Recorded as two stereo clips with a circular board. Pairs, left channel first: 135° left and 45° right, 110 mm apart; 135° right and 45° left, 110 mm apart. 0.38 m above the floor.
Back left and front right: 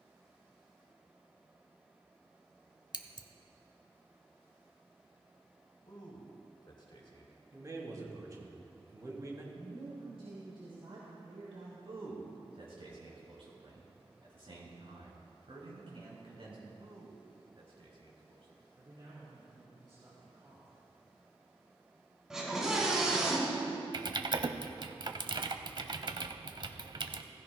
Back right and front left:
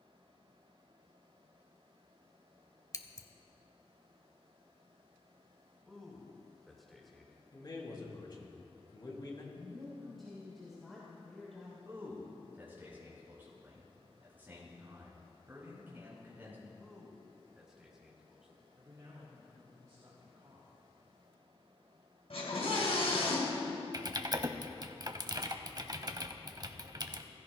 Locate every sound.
2.9 s scissors: 175° left, 0.7 m
5.8 s a man speaking: 135° left, 2.5 m
7.5 s a man speaking: 95° right, 2 m
9.5 s a woman speaking: 45° right, 2.5 m
11.8 s a man speaking: 25° right, 4.5 m
16.8 s a man speaking: 40° right, 2.5 m
18.8 s a man speaking: 5° right, 3.5 m
22.3 s a scream: 130° right, 4 m
23.9 s typing on a keyboard: 5° right, 0.5 m